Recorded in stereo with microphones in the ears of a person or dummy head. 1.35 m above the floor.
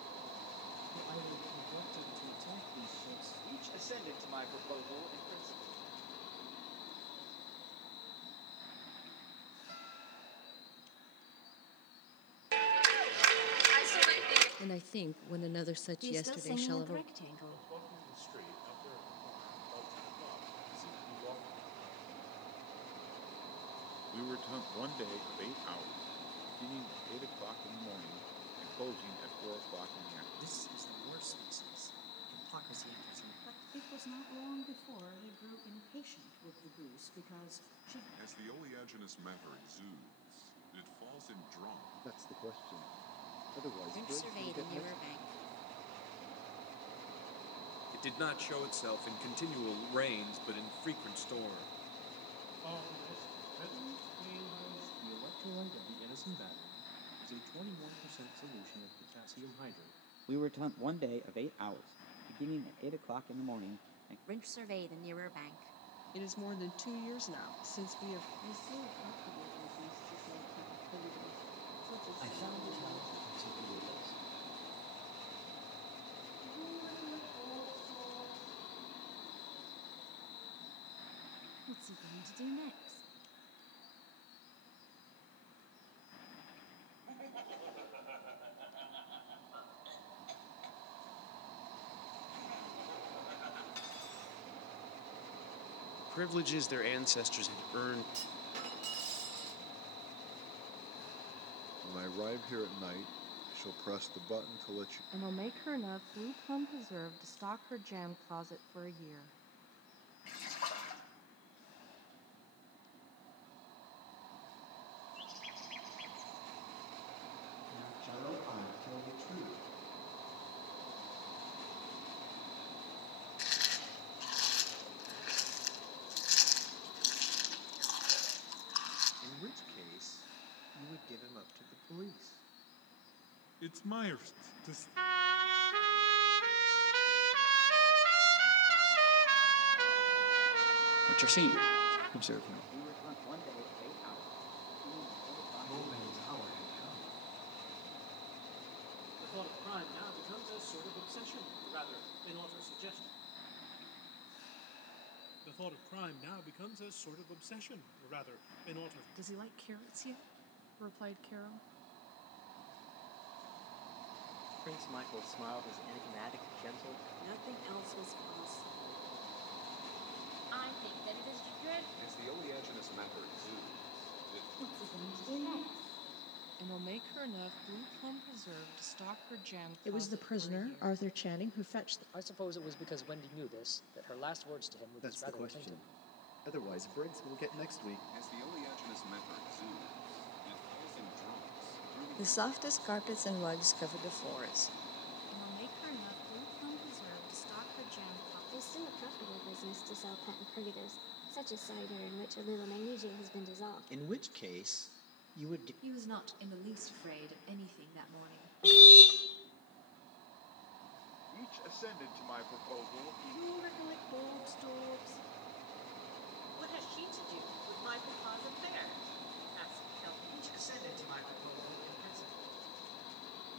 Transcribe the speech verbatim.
I will be reluctant to attack these ships. Each ascending to my proposal in principle. And I think when another such You're yesterday shall have a rectangle. We were to one day of eight hours, beginning at eight o'clock in the morning and closing at four o'clock in the afternoon. This is the worst species. Hypocrisy enters in. But it was not long before he grew impatient with the goose because she... As the oleaginous matter exudes, it falls in drop. That's the question. Otherwise, I've surveyed the mirror bank. It did not show itself in continual rains, but in frequent storms. Um, President Cleanhouse, the electrolyte of the Edison battery is a twenty-one percent solution of potassium hydrate. We were to hunt one day of eight hours, beginning at eight o'clock in the morning. Wrench survey the nearer bank. It is more than two years now since we have received activities such as I found it out. What's he going to do next? Privileges their ancestors had earned. When I arrive here at night, I shall press the button to let you... And we'll make her enough blue plum preserve to stock her jam closet for a year. It's Myers. Just... What's your seat? Observe me. We were drunk one day at eight hours. Bowman's hour had come. The thought of crime now becomes a sort of obsession, rather, an auto-suggestion. The thought of crime now becomes a sort of obsession, or rather, an auto... Does he like carrots yet? Replied Carol. Prince Michael smiled his enigmatic, gentle. Nothing else was possible. I think that it is dreadful. As the oleaginous matter exudes, it... What's it going to do next? And we'll make her enough blue plum preserve to stock her jam. It was the prisoner, Arthur Channing, who fetched the... I suppose it was because Wendy knew this, that her last words to him would That's be rather That's the question. Attentive. Otherwise, Briggs will get next week. As the oleaginous matter exudes, it falls in drops. The softest carpets and rugs cover the floors. And we'll make her enough blue plum preserve to stock her jam pot. It's still a profitable business to sell patent purgatives, such as cider in which a little magnesium has been dissolved. In which case, you would... D- he was not in the least afraid of anything that morning. Each ascended to my proposal. You recollect Bob's dogs? What has she to do with my papa's affairs? Asked Kelvin. Each ascended to my proposal.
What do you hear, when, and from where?
0.9 s a man speaking: 80° right, 2.5 m
3.4 s a man speaking: 35° right (ahead or behind), 2.5 m
9.7 s a guitar: 40° right (ahead or behind), 4.5 m
12.5 s a clap: 60° right (ahead or behind), 2.5 m
14.6 s a woman speaking: 55° left (ahead or behind), 0.8 m
16.0 s a woman speaking: 80° left, 1.9 m
17.5 s a man speaking: 35° right (ahead or behind), 5.5 m
24.1 s a man speaking: 10° right (ahead or behind), 0.5 m
30.4 s a man speaking: 75° right (ahead or behind), 2 m
33.4 s a woman speaking: 15° left (ahead or behind), 3.5 m
38.2 s a man speaking: 75° right (ahead or behind), 1.7 m
42.0 s a man speaking: 5° right (ahead or behind), 0.7 m
43.9 s a woman speaking: 50° left (ahead or behind), 1.1 m
47.9 s a man speaking: 65° left (ahead or behind), 1.4 m
52.6 s a man speaking: 15° right (ahead or behind), 7 m
55.0 s a man speaking: 65° right (ahead or behind), 1.8 m
60.3 s a man speaking: 30° right (ahead or behind), 0.5 m
64.3 s a woman speaking: 60° right (ahead or behind), 0.8 m
66.1 s a woman speaking: 35° left (ahead or behind), 1.0 m
68.4 s a woman speaking: 55° right (ahead or behind), 3 m
72.2 s a man speaking: 45° right (ahead or behind), 8.5 m
76.4 s a woman speaking: 20° left (ahead or behind), 8.5 m
81.7 s a woman speaking: 60° right (ahead or behind), 0.9 m
87.1 s laughter: 85° right, 7.5 m
93.8 s cutlery clinking: 15° left (ahead or behind), 7.5 m
96.0 s a man speaking: 60° left (ahead or behind), 1.0 m
98.1 s a clunk: 40° right (ahead or behind), 2.0 m
101.8 s a man speaking: 15° right (ahead or behind), 0.7 m
105.1 s a woman speaking: 15° right (ahead or behind), 0.7 m
110.3 s a splash: 45° left (ahead or behind), 4 m
115.2 s a bird: centre (ahead or behind), 8.5 m
117.7 s a woman speaking: 35° right (ahead or behind), 9.5 m
123.4 s chewing: 65° left (ahead or behind), 3.5 m
129.2 s a man speaking: 20° right (ahead or behind), 1.2 m
133.6 s a man speaking: 80° left, 1.0 m
135.0 s a trumpet: 70° right (ahead or behind), 2.5 m
141.1 s a man speaking: 80° left, 2.5 m
142.7 s a man speaking: 10° left (ahead or behind), 3.5 m
145.6 s a man speaking: 10° right (ahead or behind), 9 m
149.2 s a man speaking: 25° right (ahead or behind), 4.5 m
155.4 s a man speaking: 50° left (ahead or behind), 1.1 m
159.2 s a woman speaking: 80° right, 1.1 m
164.7 s a man speaking: 5° right (ahead or behind), 1.9 m
167.2 s a woman speaking: 55° right (ahead or behind), 2.5 m
170.5 s a woman speaking: 75° right (ahead or behind), 2.5 m
172.0 s a man speaking: 40° right (ahead or behind), 5 m
174.6 s a woman speaking: 5° left (ahead or behind), 7 m
176.6 s a woman speaking: 50° right (ahead or behind), 1.2 m
179.8 s a woman speaking: 55° left (ahead or behind), 0.8 m
182.1 s a man speaking: 25° left (ahead or behind), 0.9 m
185.0 s a man speaking: 50° left (ahead or behind), 1.9 m
188.1 s a man speaking: 70° right (ahead or behind), 2.5 m
192.2 s a woman speaking: 15° left (ahead or behind), 1.1 m
195.3 s a woman speaking: 85° left, 2 m
198.5 s a woman speaking: 25° left (ahead or behind), 1.6 m
203.9 s a man speaking: 5° right (ahead or behind), 1.1 m
205.8 s a woman speaking: 80° right, 3 m
208.6 s a car horn: 10° left (ahead or behind), 3.5 m
211.3 s a man speaking: 10° left (ahead or behind), 1.7 m
213.2 s a woman speaking: 60° left (ahead or behind), 3.5 m
216.6 s a woman speaking: 80° right, 3.5 m
220.2 s a man speaking: 90° right, 9.5 m